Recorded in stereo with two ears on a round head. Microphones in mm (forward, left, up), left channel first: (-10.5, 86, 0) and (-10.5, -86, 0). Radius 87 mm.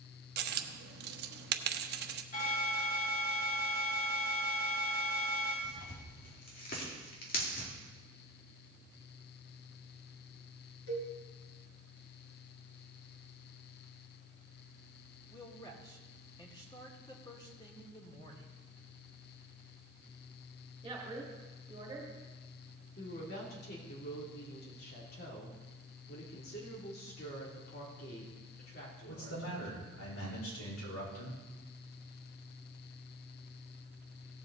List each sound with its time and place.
0.4 s a dropped coin: 60° right (ahead or behind), 0.9 m
2.3 s an alarm: 45° left (ahead or behind), 6.5 m
5.6 s tearing paper: 50° left (ahead or behind), 2.5 m
10.9 s a cowbell: 75° left (ahead or behind), 2.5 m
15.3 s a man speaking: 20° left (ahead or behind), 2.0 m
20.8 s a woman speaking: 25° right (ahead or behind), 4.5 m
23.0 s a woman speaking: 50° left (ahead or behind), 3 m
29.1 s a man speaking: 80° left, 4.5 m